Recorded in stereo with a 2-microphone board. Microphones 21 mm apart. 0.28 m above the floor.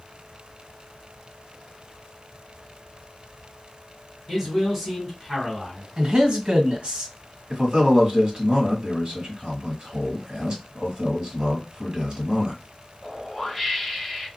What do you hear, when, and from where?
4.3 s a man speaking: 10° right (ahead or behind), 1.9 m
6.0 s a man speaking: 45° right (ahead or behind), 2.0 m
7.5 s a man speaking: 35° right (ahead or behind), 1.6 m
13.0 s a whoosh: centre (ahead or behind), 1.0 m